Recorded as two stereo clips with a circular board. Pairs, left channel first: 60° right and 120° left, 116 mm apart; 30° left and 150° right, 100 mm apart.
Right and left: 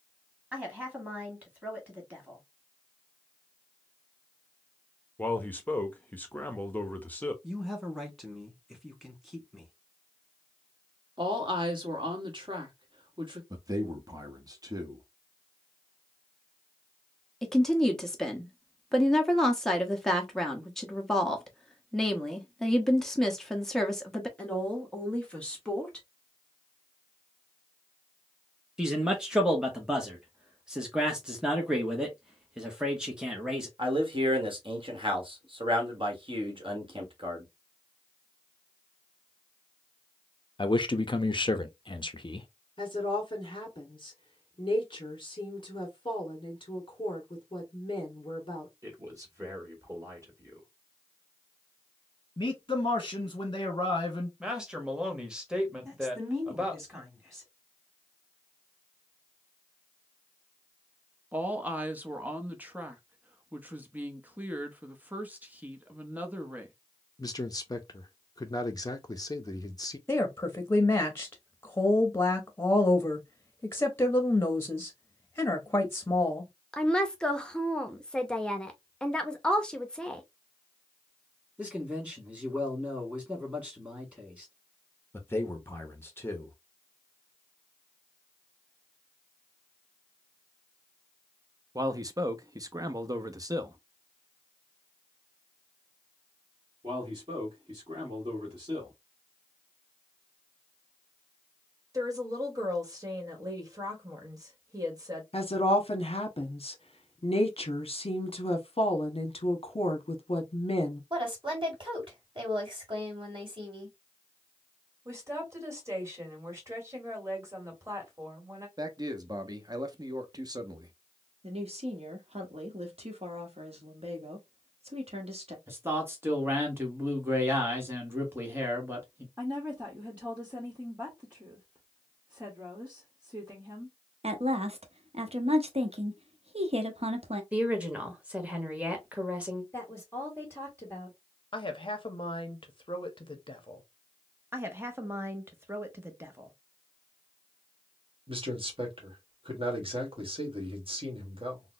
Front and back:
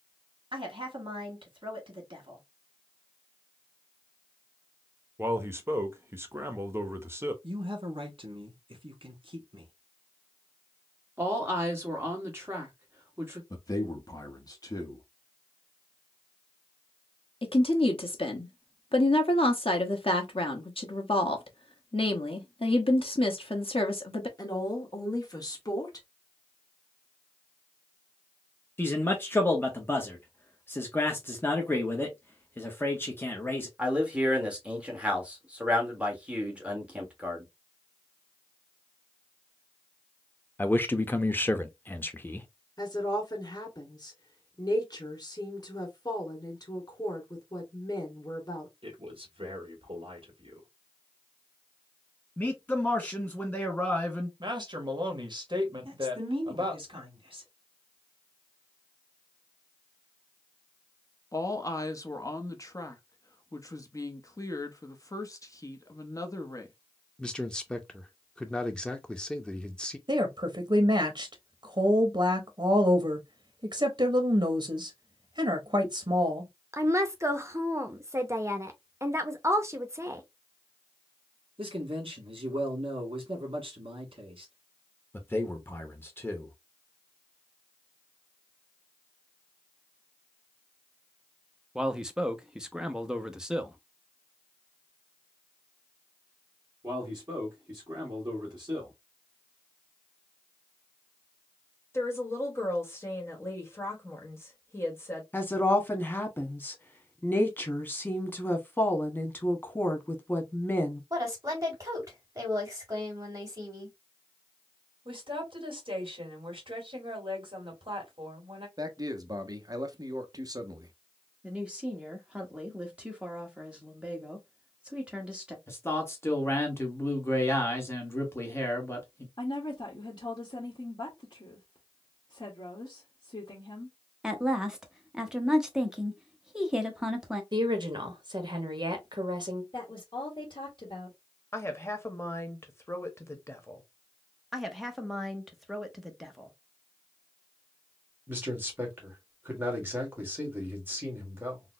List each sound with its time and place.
0.5 s a woman speaking: 165° right, 1.8 m
5.2 s a man speaking: 120° right, 0.7 m
7.4 s a man speaking: 150° right, 1.4 m
11.2 s a woman speaking: 150° left, 1.4 m
13.5 s a man speaking: 70° left, 0.8 m
17.4 s a woman speaking: 25° left, 1.0 m
24.4 s a woman speaking: 15° left, 1.3 m
28.8 s a man speaking: 45° left, 0.8 m
33.8 s a man speaking: 135° left, 1.3 m
40.6 s a man speaking: 35° right, 0.6 m
42.8 s a woman speaking: 20° right, 1.6 m
48.8 s a man speaking: straight behind, 1.3 m
52.4 s a man speaking: 30° right, 1.4 m
54.4 s a man speaking: 160° right, 1.1 m
55.9 s a woman speaking: 175° right, 2 m
61.3 s a woman speaking: 55° left, 0.7 m
67.2 s a man speaking: 45° right, 0.5 m
70.1 s a woman speaking: 125° right, 0.7 m
76.7 s a woman speaking: 135° right, 0.7 m
81.6 s a man speaking: 160° right, 1.8 m
85.1 s a man speaking: 10° right, 0.9 m
91.8 s a man speaking: 130° left, 0.5 m
96.8 s a man speaking: 160° left, 1.6 m
101.9 s a woman speaking: 75° left, 1.3 m
105.3 s a woman speaking: 40° right, 1.0 m
111.1 s a woman speaking: 155° left, 2 m
115.0 s a woman speaking: 175° right, 1.9 m
118.8 s a man speaking: 165° left, 0.7 m
121.4 s a woman speaking: 130° left, 1.0 m
125.7 s a man speaking: 70° left, 1.2 m
129.4 s a woman speaking: 45° left, 1.2 m
134.2 s a woman speaking: 125° left, 0.9 m
137.5 s a woman speaking: 165° right, 1.2 m
139.7 s a woman speaking: 10° left, 1.7 m
141.5 s a woman speaking: 30° right, 0.9 m
144.5 s a woman speaking: 120° left, 0.7 m
148.3 s a man speaking: 140° left, 1.4 m